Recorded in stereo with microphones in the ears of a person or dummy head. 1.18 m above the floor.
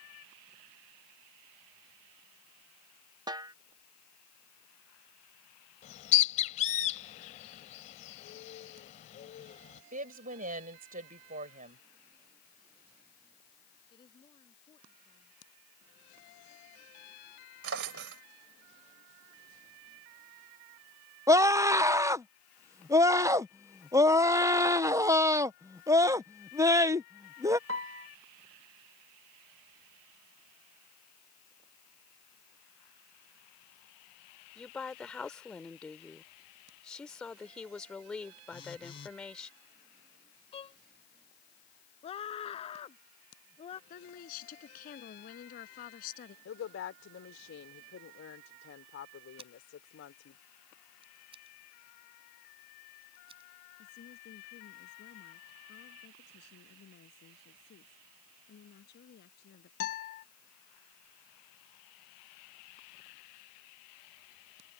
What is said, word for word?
Bibbs went in and stood before him. It is more important than... Ah! Ah! Ah! Ah! Nee! Nee! You buy the house linen, do you? She saw that he was relieved by that information. Suddenly, she took a candle and went into her father's study. He'll go back to the machine. He couldn't learn to tend properly in the six months he... As soon as the improvement is well marked, all repetition of the medicine should cease, and the natural reaction of the...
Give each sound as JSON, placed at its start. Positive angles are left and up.
{"t": 3.3, "sound": "a snare drum", "side_deg": -20}
{"t": 5.8, "sound": "a bird", "side_deg": 40}
{"t": 9.9, "sound": "a woman speaking", "side_deg": -40}
{"t": 13.9, "sound": "a woman speaking", "side_deg": 25}
{"t": 17.6, "sound": "a drawer", "side_deg": -65}
{"t": 21.3, "sound": "a scream", "side_deg": -10}
{"t": 27.7, "sound": "a piano", "side_deg": -60}
{"t": 34.5, "sound": "a woman speaking", "side_deg": 5}
{"t": 38.5, "sound": "a phone buzzing", "side_deg": 25}
{"t": 40.5, "sound": "a violin", "side_deg": 35}
{"t": 42.0, "sound": "a scream", "side_deg": 35}
{"t": 43.9, "sound": "a woman speaking", "side_deg": 50}
{"t": 46.5, "sound": "a woman speaking", "side_deg": 70}
{"t": 49.4, "sound": "scissors", "side_deg": -35}
{"t": 53.8, "sound": "a woman speaking", "side_deg": 60}
{"t": 59.8, "sound": "a guitar", "side_deg": 50}